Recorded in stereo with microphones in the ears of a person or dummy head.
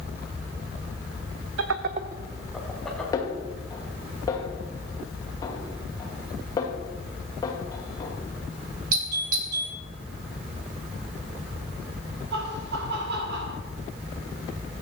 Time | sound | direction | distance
1.6 | laughter | 70° right (ahead or behind) | 0.6 m
3.1 | a snare drum | 25° left (ahead or behind) | 1.2 m
8.9 | a doorbell | 50° right (ahead or behind) | 3 m
12.3 | laughter | 70° right (ahead or behind) | 2.5 m